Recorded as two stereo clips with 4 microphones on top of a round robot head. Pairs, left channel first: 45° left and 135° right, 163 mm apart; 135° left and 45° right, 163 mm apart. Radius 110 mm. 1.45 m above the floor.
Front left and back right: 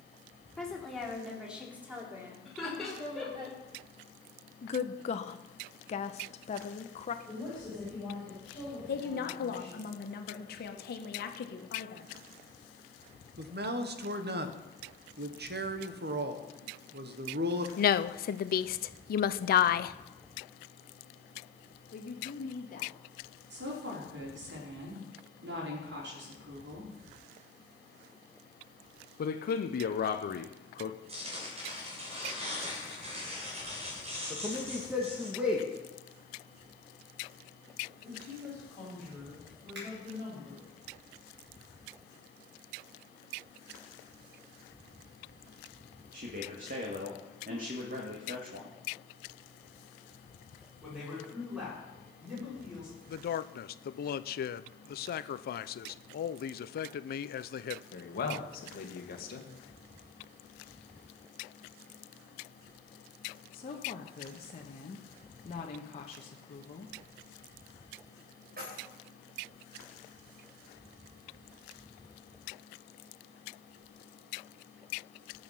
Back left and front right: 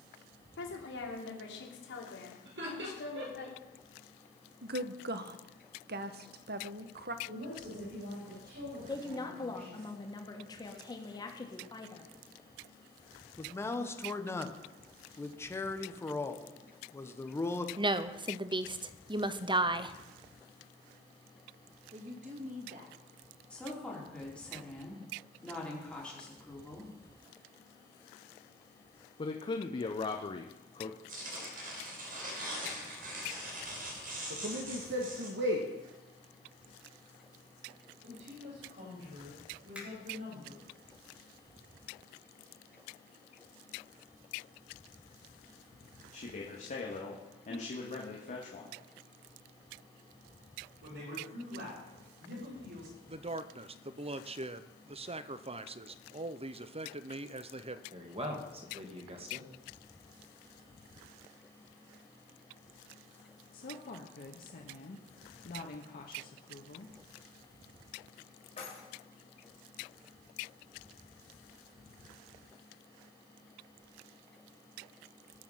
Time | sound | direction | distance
0.6 | a woman speaking | 130° left | 3 m
2.5 | laughter | 45° right | 5 m
4.6 | a woman speaking | 10° right | 0.8 m
7.3 | a woman speaking | 40° right | 7.5 m
8.9 | a woman speaking | 70° left | 1.6 m
13.4 | a man speaking | 150° right | 1.3 m
17.8 | a woman speaking | 20° left | 0.7 m
21.9 | a woman speaking | 5° left | 2.5 m
23.5 | a woman speaking | 140° right | 4.5 m
29.2 | a man speaking | 75° left | 0.8 m
31.1 | tearing paper | 80° right | 3 m
34.3 | a man speaking | 55° right | 1.6 m
38.0 | a woman speaking | 35° right | 9 m
39.8 | a finger snap | 125° right | 4 m
46.1 | a man speaking | 175° right | 1.8 m
50.8 | a man speaking | 50° right | 6 m
53.1 | a man speaking | 15° left | 0.6 m
57.9 | a man speaking | 15° left | 2 m
63.5 | a woman speaking | 100° left | 1.1 m
68.6 | keys jangling | 170° right | 4 m